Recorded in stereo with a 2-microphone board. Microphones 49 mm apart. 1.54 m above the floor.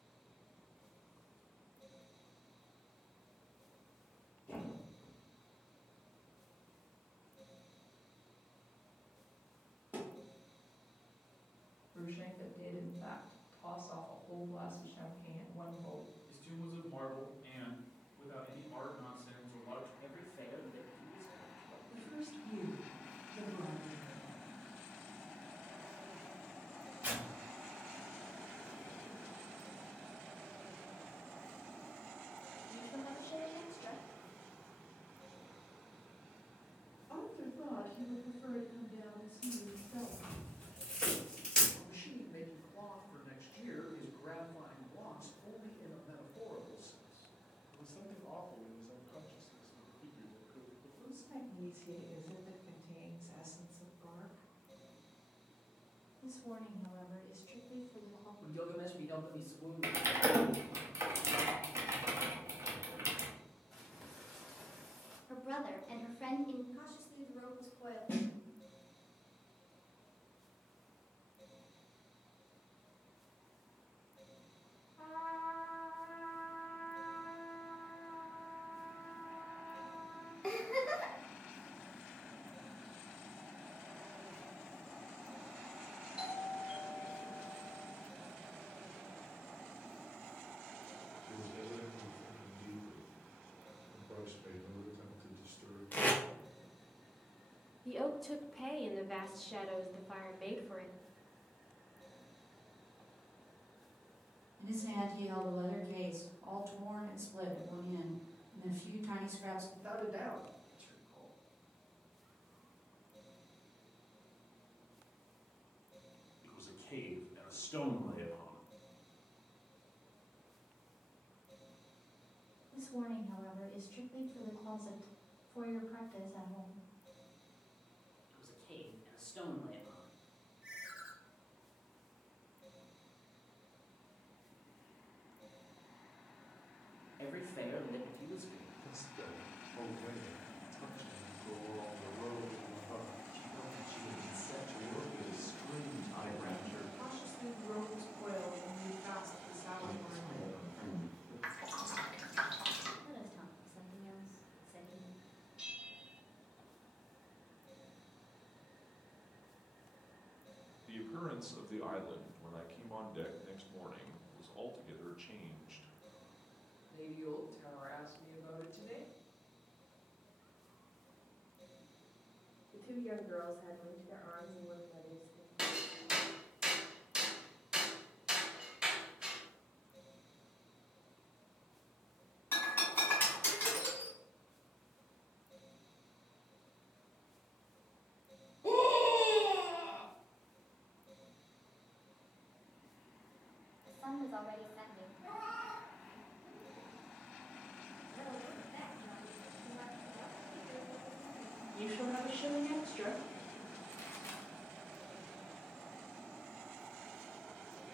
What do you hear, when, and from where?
4.5 s a thud: 40° left (ahead or behind), 1.3 m
9.9 s a thud: 35° right (ahead or behind), 0.9 m
11.9 s a woman speaking: 50° left (ahead or behind), 1.4 m
16.3 s a man speaking: 40° left (ahead or behind), 1.4 m
20.0 s a man speaking: 65° left (ahead or behind), 0.7 m
21.9 s a woman speaking: 25° right (ahead or behind), 1.7 m
27.0 s tearing paper: 35° right (ahead or behind), 1.2 m
32.7 s a woman speaking: 75° left (ahead or behind), 0.6 m
37.1 s a woman speaking: 50° left (ahead or behind), 1.7 m
39.4 s tearing paper: 25° left (ahead or behind), 1.7 m
41.8 s a man speaking: 75° left (ahead or behind), 1.4 m
47.7 s a man speaking: 20° left (ahead or behind), 0.7 m
51.0 s a woman speaking: 45° right (ahead or behind), 1.3 m
56.2 s a woman speaking: 75° left (ahead or behind), 0.8 m
58.4 s a man speaking: 75° left (ahead or behind), 1.2 m
59.8 s typing on a keyboard: 70° right (ahead or behind), 0.7 m
63.7 s crumpling: 5° left (ahead or behind), 1.2 m
65.3 s a woman speaking: 20° left (ahead or behind), 0.9 m
66.7 s a woman speaking: 75° left (ahead or behind), 1.3 m
68.1 s a snare drum: 45° left (ahead or behind), 1.3 m
75.0 s a trumpet: 45° left (ahead or behind), 1.0 m
80.4 s a giggle: 15° left (ahead or behind), 0.9 m
86.2 s a doorbell: 20° right (ahead or behind), 0.8 m
91.3 s a man speaking: 60° right (ahead or behind), 0.9 m
95.9 s tape being pulled: 35° left (ahead or behind), 0.6 m
97.8 s a woman speaking: centre (ahead or behind), 0.6 m
104.6 s a woman speaking: 80° right, 1.3 m
109.8 s a man speaking: 25° right (ahead or behind), 1.4 m
116.4 s a man speaking: 60° left (ahead or behind), 0.8 m
122.7 s a woman speaking: 75° left (ahead or behind), 1.6 m
128.3 s a man speaking: 15° left (ahead or behind), 1.0 m
130.6 s a ringtone: 15° right (ahead or behind), 0.6 m
137.2 s a man speaking: 65° left (ahead or behind), 0.8 m
138.8 s a man speaking: 70° left (ahead or behind), 0.8 m
143.3 s a woman speaking: 85° left, 1.6 m
146.9 s a woman speaking: 50° right (ahead or behind), 1.7 m
149.8 s a man speaking: 25° right (ahead or behind), 1.5 m
151.4 s dripping: 10° right (ahead or behind), 0.9 m
153.0 s a woman speaking: 15° right (ahead or behind), 0.8 m
155.6 s a bell: 15° right (ahead or behind), 1.3 m
160.9 s a man speaking: 5° right (ahead or behind), 0.6 m
166.9 s a woman speaking: 65° left (ahead or behind), 1.1 m
172.7 s a woman speaking: 75° left (ahead or behind), 1.1 m
175.6 s hammering: 15° right (ahead or behind), 0.6 m
182.5 s breaking glass: 55° left (ahead or behind), 1.9 m
188.6 s a scream: 85° left, 1.5 m
193.8 s a woman speaking: 30° right (ahead or behind), 1.4 m
195.2 s a cat meowing: 15° left (ahead or behind), 0.9 m
198.1 s a woman speaking: 65° left (ahead or behind), 1.8 m
201.7 s a woman speaking: 20° left (ahead or behind), 1.1 m
203.9 s a pop: 70° left (ahead or behind), 0.8 m